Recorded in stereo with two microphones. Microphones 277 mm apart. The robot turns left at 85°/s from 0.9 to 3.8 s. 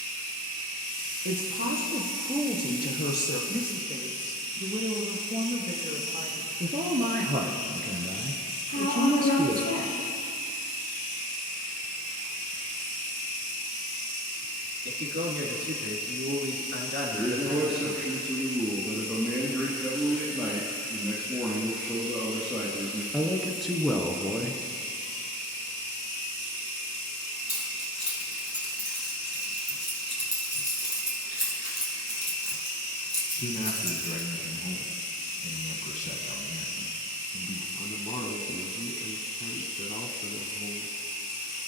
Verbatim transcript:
Its possible cruelty to her servant. Missus Bates, the widow of a former vicar of Highgate. With all my heart, can I? How on the road track? If you go near the tutors, you will be undone. There is no exception to the rule, but if a man drinks heavily at night, the next morning will show the other side, isn't it? I like it too well, boy. Soon after dragging him home, and the emperor sat down near him. On the morrow, there was a party set off for the whole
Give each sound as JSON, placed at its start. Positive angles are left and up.
{"t": 1.2, "sound": "a woman speaking", "azimuth_deg": -85, "distance_m": 2.5}
{"t": 3.5, "sound": "a woman speaking", "side_deg": -5, "distance_m": 2.5}
{"t": 6.6, "sound": "a man speaking", "side_deg": -30, "distance_m": 2.0}
{"t": 8.7, "sound": "a woman speaking", "side_deg": 60, "distance_m": 3.0}
{"t": 14.8, "sound": "a man speaking", "side_deg": -45, "distance_m": 3.0}
{"t": 17.1, "sound": "a man speaking", "side_deg": 0, "distance_m": 3.0}
{"t": 23.1, "sound": "a man speaking", "side_deg": 0, "distance_m": 2.0}
{"t": 27.5, "sound": "keys jangling", "side_deg": 70, "distance_m": 4.0}
{"t": 33.4, "sound": "a man speaking", "side_deg": 30, "distance_m": 1.6}
{"t": 37.8, "sound": "a man speaking", "side_deg": 25, "distance_m": 1.2}